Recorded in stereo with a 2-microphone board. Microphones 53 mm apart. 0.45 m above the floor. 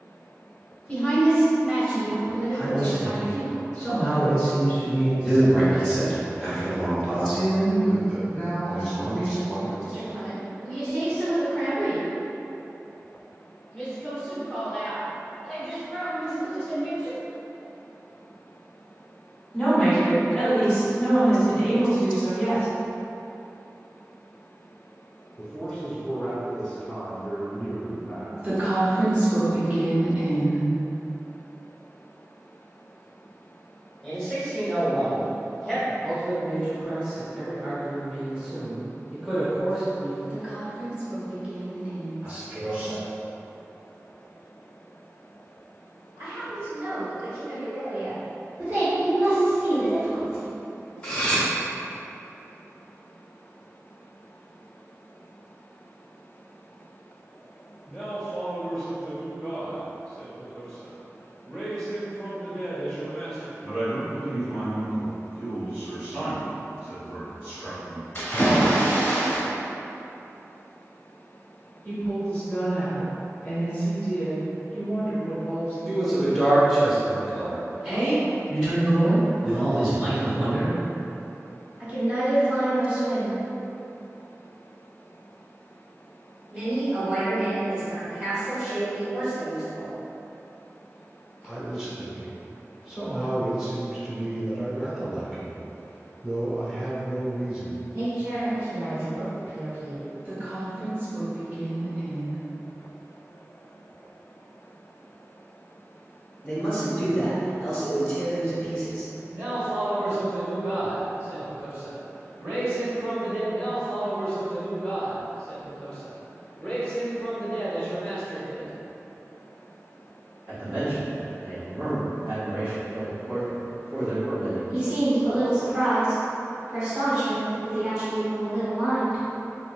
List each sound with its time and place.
0.9 s a woman speaking: 20° left (ahead or behind), 0.8 m; by 3.5 s 60° right (ahead or behind), 1.2 m
2.5 s a man speaking: 25° left (ahead or behind), 1.6 m
5.2 s a man speaking: centre (ahead or behind), 1.2 m
7.1 s a man speaking: 5° right (ahead or behind), 1.6 m
9.8 s a woman speaking: 5° right (ahead or behind), 1.1 m
13.7 s a woman speaking: 5° right (ahead or behind), 0.9 m
19.5 s a woman speaking: 5° left (ahead or behind), 1.4 m
25.4 s a man speaking: 10° left (ahead or behind), 1.4 m
28.4 s a woman speaking: 30° right (ahead or behind), 0.8 m
34.0 s a man speaking: 10° left (ahead or behind), 1.2 m
35.9 s a man speaking: 10° right (ahead or behind), 1.1 m
40.3 s a woman speaking: 15° right (ahead or behind), 1.0 m
42.2 s a man speaking: 25° right (ahead or behind), 1.0 m
46.2 s a woman speaking: 50° right (ahead or behind), 1.7 m
48.6 s a woman speaking: 30° right (ahead or behind), 1.3 m
51.0 s cutlery clinking: 20° left (ahead or behind), 0.8 m
57.9 s a man speaking: 10° left (ahead or behind), 1.4 m
63.6 s a man speaking: 30° right (ahead or behind), 1.6 m
68.2 s a splash: 35° left (ahead or behind), 1.2 m
71.8 s a woman speaking: 20° left (ahead or behind), 0.7 m
75.9 s a man speaking: 5° left (ahead or behind), 0.9 m
77.8 s a man speaking: 10° right (ahead or behind), 1.7 m
81.8 s a woman speaking: 25° right (ahead or behind), 0.9 m
86.5 s a woman speaking: 15° right (ahead or behind), 1.4 m
91.4 s a man speaking: 10° right (ahead or behind), 0.9 m
97.9 s a woman speaking: 45° right (ahead or behind), 1.8 m
100.2 s a woman speaking: 35° right (ahead or behind), 1.6 m
106.4 s a man speaking: 15° left (ahead or behind), 0.9 m
109.3 s a man speaking: 60° right (ahead or behind), 1.8 m
113.5 s a man speaking: 20° left (ahead or behind), 0.9 m
120.5 s a man speaking: 30° right (ahead or behind), 1.7 m
124.7 s a woman speaking: 20° right (ahead or behind), 0.8 m